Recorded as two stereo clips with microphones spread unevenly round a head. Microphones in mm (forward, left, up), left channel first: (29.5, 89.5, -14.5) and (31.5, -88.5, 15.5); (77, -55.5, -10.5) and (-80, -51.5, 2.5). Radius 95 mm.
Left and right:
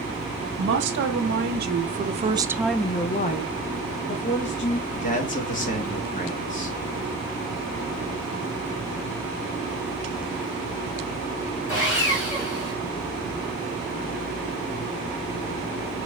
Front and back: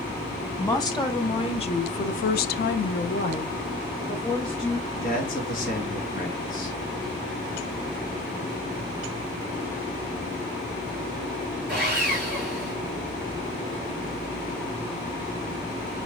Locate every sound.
0.6 s a woman speaking: 70° right, 1.3 m; by 4.8 s 75° left, 1.4 m
4.9 s a man speaking: 50° left, 1.5 m
11.7 s sawing: 85° left, 3.5 m